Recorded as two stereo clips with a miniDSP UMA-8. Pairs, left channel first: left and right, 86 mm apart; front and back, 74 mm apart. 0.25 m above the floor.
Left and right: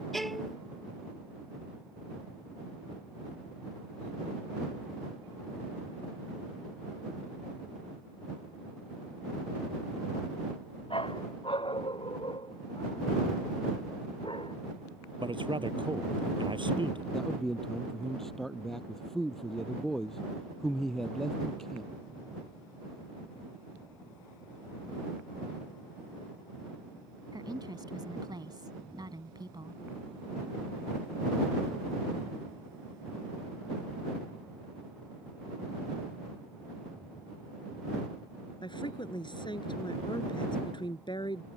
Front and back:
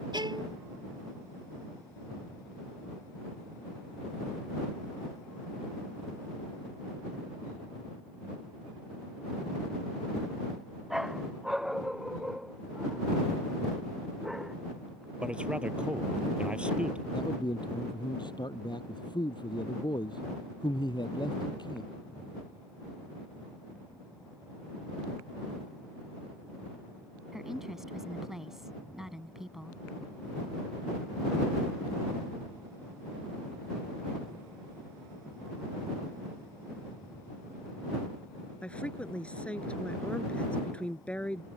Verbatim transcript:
But it's rather cold, and I've stewed it. That would be in time for him to start back with food for the other boys, whom he had left in camp. Her interest was in the place, not in the people. I frequently sank to my armpits between buried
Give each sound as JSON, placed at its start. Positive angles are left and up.
{"t": 0.1, "sound": "a violin", "azimuth_deg": 180}
{"t": 10.9, "sound": "a dog barking", "azimuth_deg": 95}
{"t": 15.2, "sound": "a man speaking", "azimuth_deg": -105}
{"t": 17.1, "sound": "a man speaking", "azimuth_deg": 5}
{"t": 27.3, "sound": "a woman speaking", "azimuth_deg": -95}
{"t": 38.6, "sound": "a woman speaking", "azimuth_deg": 75}